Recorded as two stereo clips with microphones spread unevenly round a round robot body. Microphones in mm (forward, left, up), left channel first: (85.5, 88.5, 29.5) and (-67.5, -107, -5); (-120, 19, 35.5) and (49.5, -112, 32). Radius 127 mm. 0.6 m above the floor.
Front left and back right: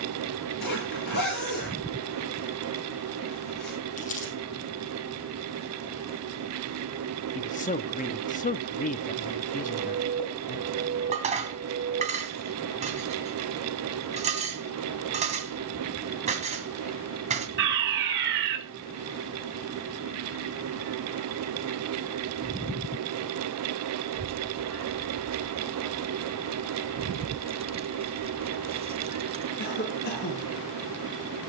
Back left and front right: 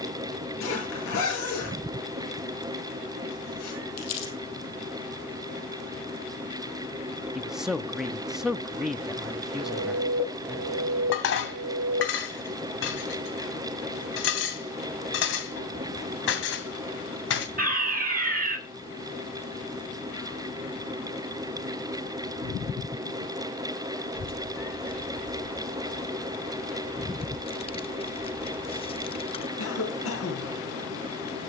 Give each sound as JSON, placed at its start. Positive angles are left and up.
{"t": 0.6, "sound": "a zipper", "azimuth_deg": 105, "distance_m": 9.0}
{"t": 4.0, "sound": "crumpling", "azimuth_deg": 110, "distance_m": 4.5}
{"t": 7.3, "sound": "a man speaking", "azimuth_deg": 45, "distance_m": 0.6}
{"t": 9.6, "sound": "an alarm", "azimuth_deg": 60, "distance_m": 3.0}
{"t": 11.1, "sound": "dishes clattering", "azimuth_deg": 165, "distance_m": 2.5}
{"t": 17.6, "sound": "a fire alarm", "azimuth_deg": -85, "distance_m": 6.0}
{"t": 24.1, "sound": "a child speaking", "azimuth_deg": -165, "distance_m": 0.9}
{"t": 29.6, "sound": "a cough", "azimuth_deg": 105, "distance_m": 5.5}